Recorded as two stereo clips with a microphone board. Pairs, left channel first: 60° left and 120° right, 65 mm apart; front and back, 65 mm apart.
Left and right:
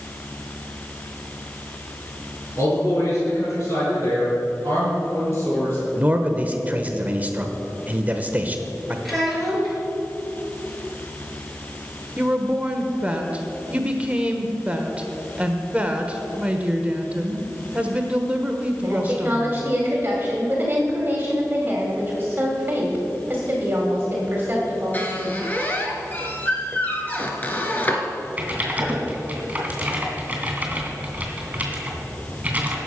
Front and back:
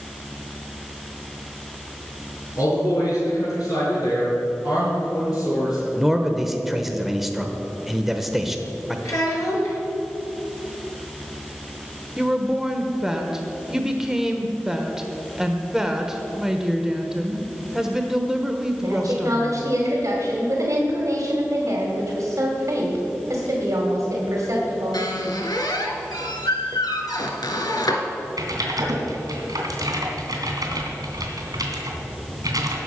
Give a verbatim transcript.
All the boys in the countryside were there, armed with wooden swords. Nor could they see traces of any struggle, any devastation. But you were born fat, you became fat, and fat, my dear Danton, has been deliberately thrust on. Acknowledged the introduction with an inclination of the head which was so faint as to be almost imperceptible.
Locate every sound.
2.6 s a man speaking: 20° left, 4.5 m; by 5.8 s straight ahead, 6 m
5.9 s a man speaking: 100° right, 1.0 m
9.1 s a child speaking: 30° right, 4.5 m
12.2 s a woman speaking: 115° right, 1.1 m
18.8 s a woman speaking: 175° right, 1.9 m
24.9 s a squeak: 5° right, 1.3 m
28.4 s typing on a keyboard: 170° left, 3 m